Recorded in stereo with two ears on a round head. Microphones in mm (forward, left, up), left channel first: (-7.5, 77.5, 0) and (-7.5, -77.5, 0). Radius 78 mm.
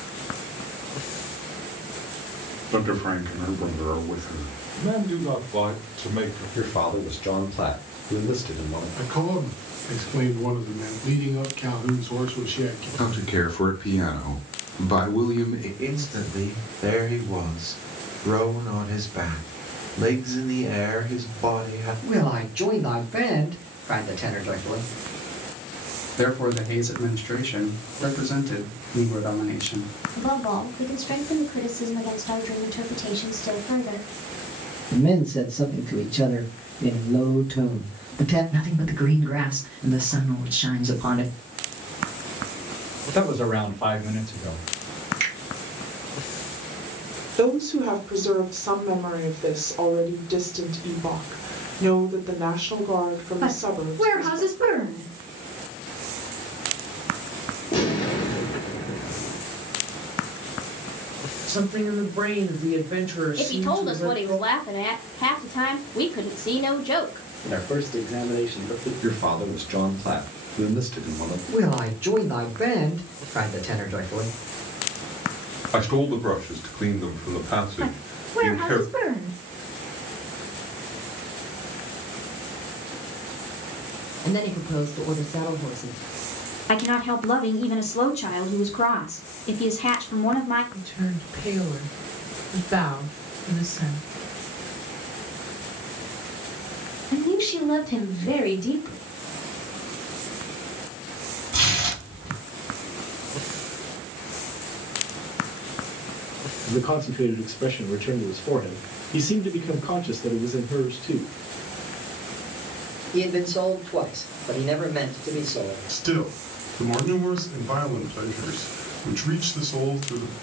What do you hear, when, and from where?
2.7 s a man speaking: 30° right (ahead or behind), 1.1 m
4.8 s a man speaking: 35° right (ahead or behind), 0.9 m
6.5 s a man speaking: 35° left (ahead or behind), 1.2 m
9.0 s a man speaking: 10° right (ahead or behind), 1.5 m
13.0 s a man speaking: 30° left (ahead or behind), 0.7 m
15.8 s a man speaking: 20° right (ahead or behind), 0.9 m
22.0 s a man speaking: 5° right (ahead or behind), 1.2 m
26.2 s a man speaking: 20° left (ahead or behind), 1.2 m
30.2 s a woman speaking: 25° left (ahead or behind), 0.8 m
34.9 s a man speaking: 5° left (ahead or behind), 1.3 m
38.5 s a man speaking: 10° right (ahead or behind), 0.9 m
43.1 s a man speaking: centre (ahead or behind), 1.8 m
45.2 s a finger snap: 50° right (ahead or behind), 1.9 m
47.4 s a woman speaking: 20° right (ahead or behind), 1.1 m
53.4 s a woman speaking: 50° right (ahead or behind), 1.0 m
57.7 s an explosion: 30° left (ahead or behind), 0.9 m
61.5 s a woman speaking: 35° right (ahead or behind), 1.3 m
63.4 s a woman speaking: 25° left (ahead or behind), 0.7 m
67.4 s a man speaking: 5° right (ahead or behind), 1.5 m
69.0 s a man speaking: 55° right (ahead or behind), 1.6 m
71.5 s a man speaking: 15° right (ahead or behind), 0.8 m
75.7 s a man speaking: 5° right (ahead or behind), 2 m
77.8 s a woman speaking: 10° right (ahead or behind), 0.6 m
84.2 s a woman speaking: 20° left (ahead or behind), 0.7 m
86.7 s a woman speaking: 40° left (ahead or behind), 0.8 m
90.7 s a woman speaking: 15° right (ahead or behind), 1.8 m
97.1 s a woman speaking: 25° left (ahead or behind), 1.3 m
101.5 s tearing paper: 30° right (ahead or behind), 2 m
106.7 s a man speaking: 15° left (ahead or behind), 1.5 m
113.1 s a man speaking: 5° left (ahead or behind), 1.5 m
115.9 s a man speaking: 40° right (ahead or behind), 2 m